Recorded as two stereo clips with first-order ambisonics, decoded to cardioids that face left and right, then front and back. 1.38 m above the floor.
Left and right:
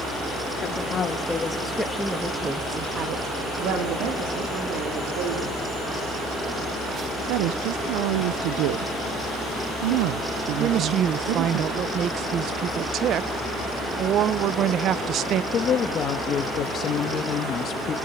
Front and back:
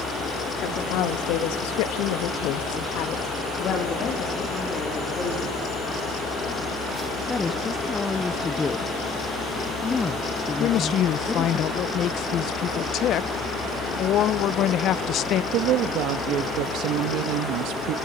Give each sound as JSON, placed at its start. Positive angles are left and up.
{"t": 0.6, "sound": "a woman speaking", "azimuth_deg": 30, "distance_m": 3.0}
{"t": 7.3, "sound": "a woman speaking", "azimuth_deg": -75, "distance_m": 0.6}
{"t": 10.6, "sound": "a woman speaking", "azimuth_deg": -45, "distance_m": 0.5}
{"t": 15.5, "sound": "a woman speaking", "azimuth_deg": 150, "distance_m": 1.5}